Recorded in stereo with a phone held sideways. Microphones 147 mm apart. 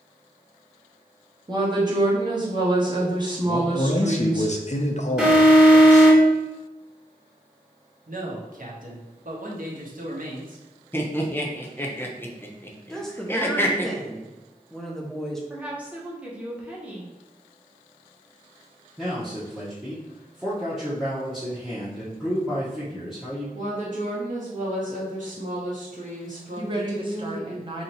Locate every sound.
1.5 s a woman speaking: 30° right (ahead or behind), 1.0 m
3.5 s a man speaking: 50° left (ahead or behind), 0.5 m
5.2 s an alarm: 5° right (ahead or behind), 1.5 m
8.1 s a man speaking: 65° right (ahead or behind), 1.1 m
10.9 s laughter: 15° left (ahead or behind), 0.7 m
12.9 s a woman speaking: 5° left (ahead or behind), 0.8 m
15.5 s a woman speaking: 10° right (ahead or behind), 0.9 m
19.0 s a man speaking: centre (ahead or behind), 0.9 m
23.6 s a woman speaking: 60° right (ahead or behind), 1.4 m
26.6 s a woman speaking: 35° right (ahead or behind), 0.9 m